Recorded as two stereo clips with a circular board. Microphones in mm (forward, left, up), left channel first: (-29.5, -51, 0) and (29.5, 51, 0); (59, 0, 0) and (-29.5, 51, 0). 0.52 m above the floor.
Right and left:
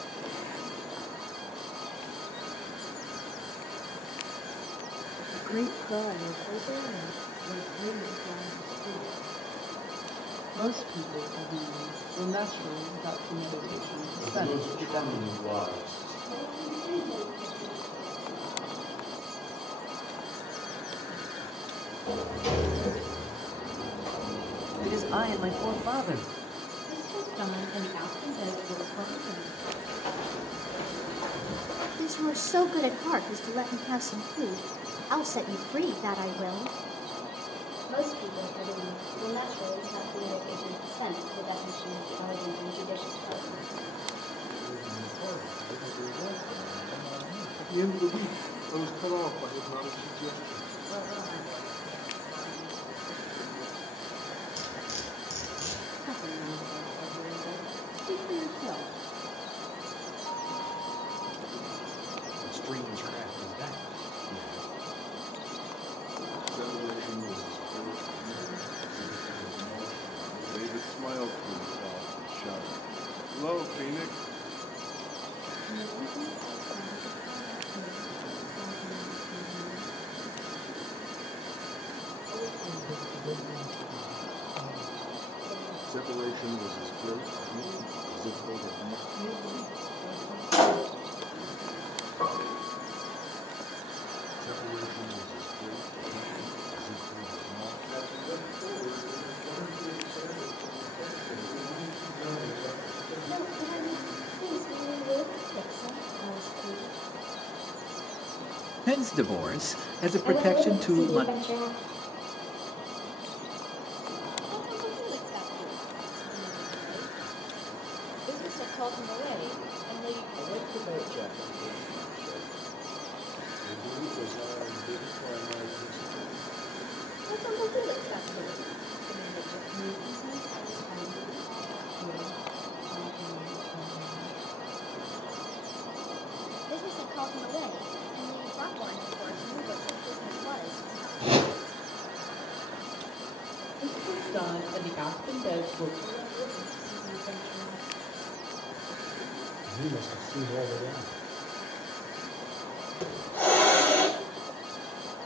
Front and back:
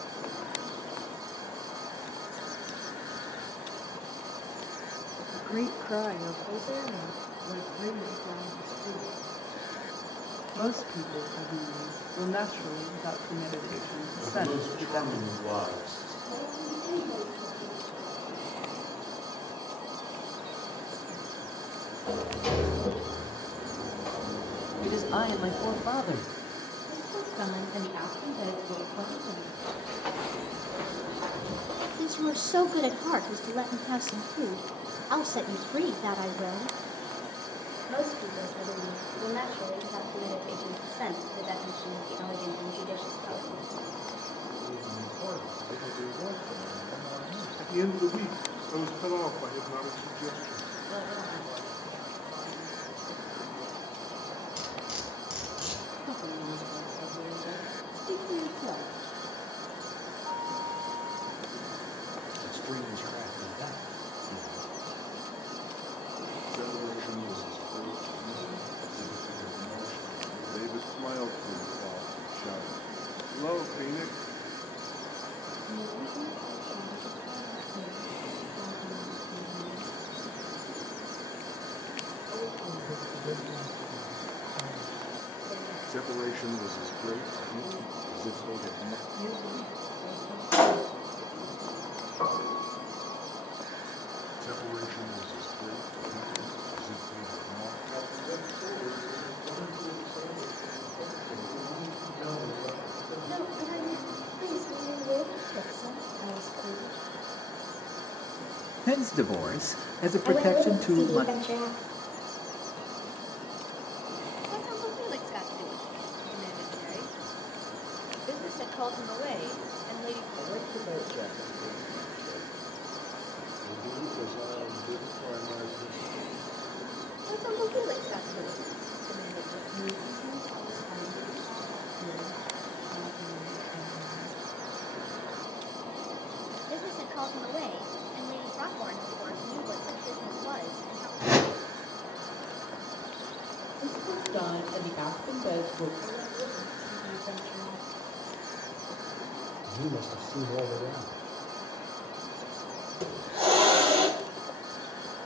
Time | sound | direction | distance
5.3 | a woman speaking | 30° right | 0.8 m
10.6 | a woman speaking | 30° left | 1.0 m
14.2 | a man speaking | 125° right | 8 m
16.3 | a woman speaking | 75° right | 8 m
22.1 | a sliding door | 110° right | 5.5 m
24.8 | a man speaking | 5° left | 1.0 m
26.9 | a woman speaking | 150° right | 7.5 m
29.6 | running footsteps | 120° right | 4 m
32.0 | a woman speaking | 115° left | 1.1 m
37.9 | a woman speaking | 140° right | 2 m
44.6 | a man speaking | 145° right | 2 m
47.6 | a man speaking | 85° right | 1.3 m
50.9 | a woman speaking | 165° right | 5 m
54.6 | cutlery clinking | 130° right | 4 m
56.0 | a woman speaking | 145° left | 3.5 m
60.2 | a flute | 165° right | 0.8 m
62.4 | a man speaking | 145° left | 1.4 m
66.5 | a man speaking | 120° right | 8 m
70.5 | a man speaking | 45° right | 0.6 m
75.7 | a woman speaking | 175° right | 3.5 m
82.3 | a man speaking | 85° left | 2.5 m
85.9 | a man speaking | 55° left | 0.7 m
89.1 | a man speaking | 125° right | 5.5 m
90.5 | a door slam | 100° right | 4 m
92.2 | a piano | 85° right | 6 m
94.4 | a man speaking | 70° left | 1.6 m
97.9 | a man speaking | 95° right | 9 m
103.2 | a woman speaking | 155° right | 2 m
108.9 | a man speaking | 30° right | 0.6 m
110.2 | a woman speaking | 110° right | 2.5 m
114.5 | a woman speaking | 55° left | 1.2 m
118.3 | a woman speaking | 105° right | 1.6 m
120.3 | a man speaking | 150° right | 9 m
123.6 | a man speaking | 145° right | 1.9 m
127.3 | a woman speaking | 160° right | 2 m
129.7 | a woman speaking | 170° right | 6 m
136.7 | a woman speaking | 150° right | 1.4 m
141.2 | a whoosh | 90° left | 2 m
143.8 | a woman speaking | 70° right | 2 m
146.0 | a woman speaking | 150° right | 2.5 m
149.7 | a man speaking | 110° left | 1.9 m
153.0 | a hiss | 165° left | 3 m